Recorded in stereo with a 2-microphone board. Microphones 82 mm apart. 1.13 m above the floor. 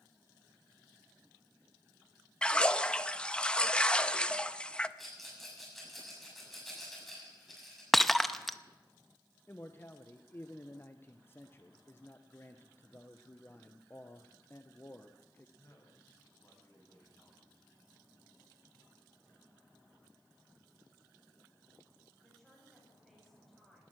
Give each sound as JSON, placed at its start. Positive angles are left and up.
{"t": 2.4, "sound": "a splash", "side_deg": 10, "distance_m": 0.5}
{"t": 5.0, "sound": "a rattle", "side_deg": 0, "distance_m": 7.0}
{"t": 7.9, "sound": "breaking glass", "side_deg": 0, "distance_m": 0.5}
{"t": 9.5, "sound": "a man speaking", "side_deg": 30, "distance_m": 0.7}
{"t": 15.6, "sound": "a man speaking", "side_deg": 45, "distance_m": 7.0}
{"t": 22.2, "sound": "a woman speaking", "side_deg": 0, "distance_m": 8.0}